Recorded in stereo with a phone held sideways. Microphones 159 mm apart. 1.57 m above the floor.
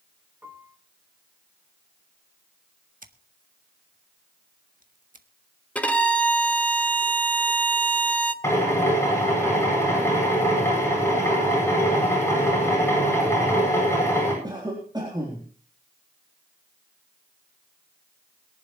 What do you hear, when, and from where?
0.4 s a piano: 10° right (ahead or behind), 3 m
3.0 s scissors: 60° right (ahead or behind), 1.6 m
5.8 s a violin: 10° left (ahead or behind), 1.6 m
8.4 s a drill: 15° left (ahead or behind), 8.5 m
14.4 s a cough: 25° right (ahead or behind), 4 m